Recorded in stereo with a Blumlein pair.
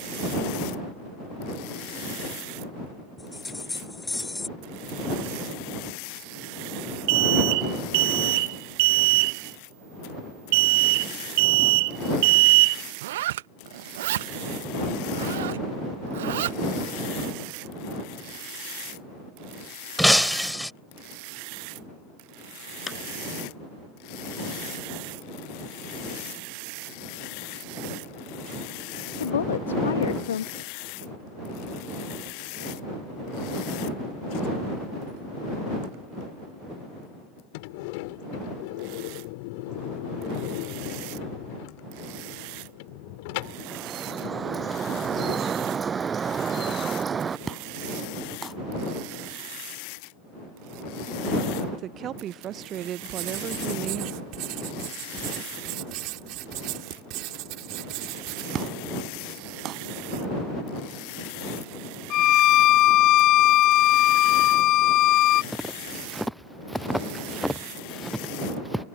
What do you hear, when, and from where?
3.2 s a bell: 5° left
7.1 s an alarm: 50° right
13.0 s a zipper: 55° right
20.0 s breaking glass: straight ahead
22.9 s a clap: 15° left
29.2 s a woman speaking: 65° left
37.5 s a sliding door: 45° left
43.7 s dripping: 20° right
47.5 s an explosion: 10° right
51.7 s a woman speaking: 30° right
53.1 s writing: 40° right
58.5 s an explosion: 30° right
62.1 s a violin: 35° left
65.5 s footsteps: straight ahead